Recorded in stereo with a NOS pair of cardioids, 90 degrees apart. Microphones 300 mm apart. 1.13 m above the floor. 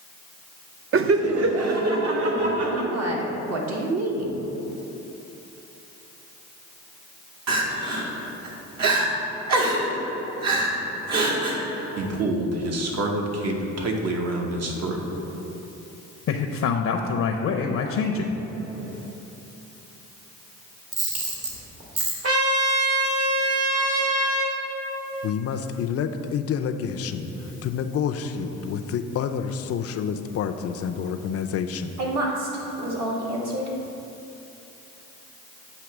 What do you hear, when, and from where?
0.9 s laughter: 45° right, 0.7 m; by 2.8 s 65° right, 2.5 m
2.9 s a woman speaking: 55° right, 1.4 m
7.5 s crying: 60° right, 1.8 m
12.0 s a man speaking: 60° right, 1.2 m
16.3 s a man speaking: 60° left, 0.7 m
20.9 s a camera shutter: 55° right, 1.7 m
22.2 s a trumpet: 55° right, 1.5 m
25.2 s a man speaking: 50° left, 0.5 m
32.0 s a woman speaking: 60° right, 1.9 m